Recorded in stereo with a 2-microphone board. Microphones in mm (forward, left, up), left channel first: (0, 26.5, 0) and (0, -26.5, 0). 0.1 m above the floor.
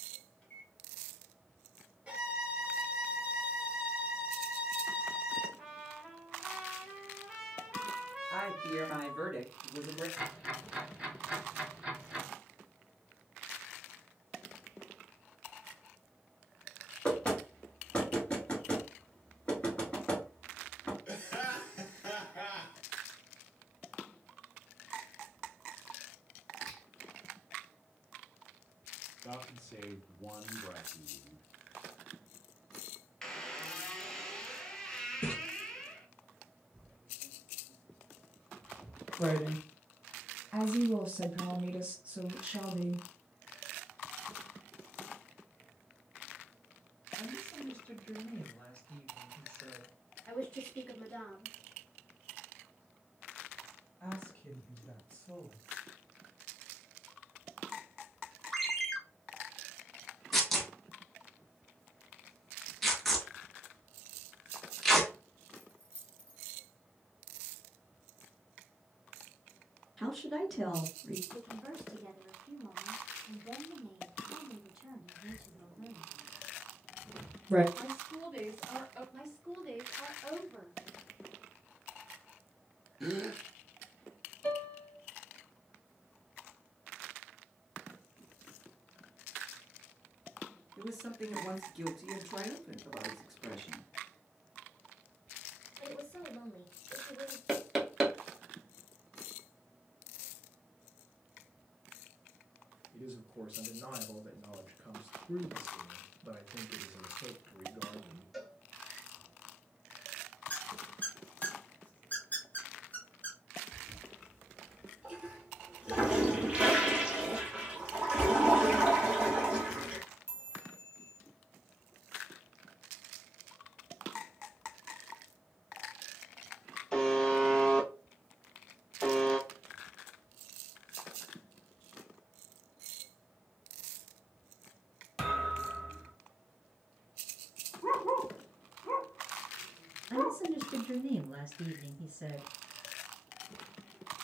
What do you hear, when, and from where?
0.4 s a microwave: 20° left (ahead or behind), 1.5 m
2.1 s a violin: 20° right (ahead or behind), 1.2 m
5.6 s a trumpet: 10° right (ahead or behind), 1.5 m
8.3 s a woman speaking: 20° right (ahead or behind), 1.7 m
10.2 s ticking: 15° right (ahead or behind), 2 m
17.1 s knocking: 20° left (ahead or behind), 1.4 m
21.1 s laughter: 25° left (ahead or behind), 2 m
26.7 s a finger snap: 5° left (ahead or behind), 1.4 m
29.2 s a man speaking: 10° left (ahead or behind), 1.5 m
33.2 s a squeak: 15° left (ahead or behind), 0.7 m
35.2 s a splash: 30° left (ahead or behind), 1.8 m
36.7 s writing: 15° left (ahead or behind), 1.9 m
40.5 s a woman speaking: 25° right (ahead or behind), 1.4 m
47.2 s a woman speaking: 30° left (ahead or behind), 1.6 m
50.3 s a woman speaking: 25° left (ahead or behind), 1.4 m
54.0 s a woman speaking: 25° left (ahead or behind), 1.9 m
58.5 s a ringtone: centre (ahead or behind), 0.8 m
60.3 s tearing paper: 5° left (ahead or behind), 1.0 m
65.5 s keys jangling: 25° left (ahead or behind), 1.9 m
70.0 s a woman speaking: 5° left (ahead or behind), 1.1 m
71.3 s a woman speaking: 10° right (ahead or behind), 1.1 m
75.3 s writing: 25° right (ahead or behind), 1.1 m
77.7 s a woman speaking: 20° right (ahead or behind), 1.8 m
79.1 s a woman speaking: 10° right (ahead or behind), 2.0 m
83.0 s a gasp: 5° right (ahead or behind), 0.8 m
84.4 s a piano: 30° left (ahead or behind), 2 m
90.8 s a woman speaking: 5° right (ahead or behind), 1.2 m
95.8 s a woman speaking: 30° left (ahead or behind), 1.5 m
97.5 s knocking: 5° right (ahead or behind), 1.0 m
102.9 s a man speaking: 20° right (ahead or behind), 1.3 m
108.3 s a cowbell: centre (ahead or behind), 0.7 m
110.5 s a squeak: 30° left (ahead or behind), 0.7 m
113.7 s a toilet flushing: 20° right (ahead or behind), 1.0 m
120.3 s a chime: 30° left (ahead or behind), 2.0 m
126.9 s a buzzer: 15° left (ahead or behind), 0.8 m
135.2 s a thud: 5° left (ahead or behind), 1.2 m
137.8 s a dog barking: 55° left (ahead or behind), 1.1 m
140.1 s a woman speaking: 25° right (ahead or behind), 1.6 m